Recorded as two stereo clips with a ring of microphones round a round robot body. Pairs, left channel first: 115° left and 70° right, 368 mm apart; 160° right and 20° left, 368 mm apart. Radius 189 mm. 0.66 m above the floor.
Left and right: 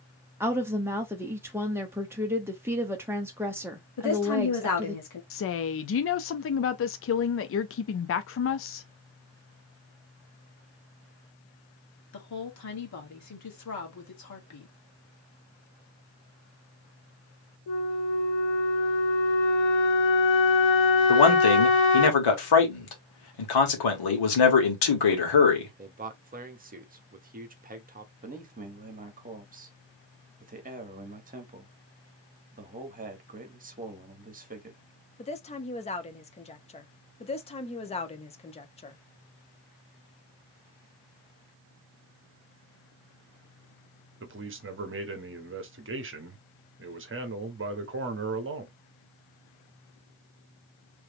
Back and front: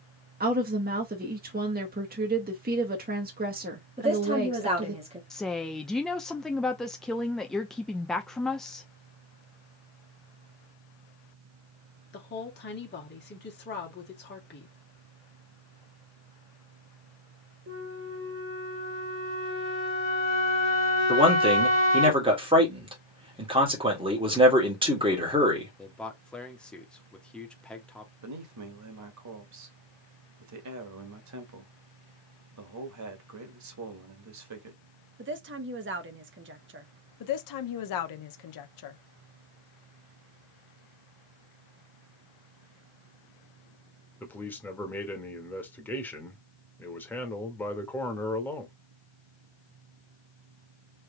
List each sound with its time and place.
0.4 s a woman speaking: 5° left, 0.8 m
4.0 s a woman speaking: 90° left, 1.4 m
5.3 s a woman speaking: 115° left, 0.5 m
12.1 s a woman speaking: 145° left, 1.9 m
17.7 s a flute: 80° left, 2 m
21.1 s a man speaking: 100° left, 2.0 m
25.8 s a man speaking: 75° right, 1.0 m
28.2 s a man speaking: 5° right, 1.4 m
35.2 s a woman speaking: 50° left, 0.8 m
37.2 s a woman speaking: 175° right, 0.9 m
44.2 s a man speaking: 75° right, 1.1 m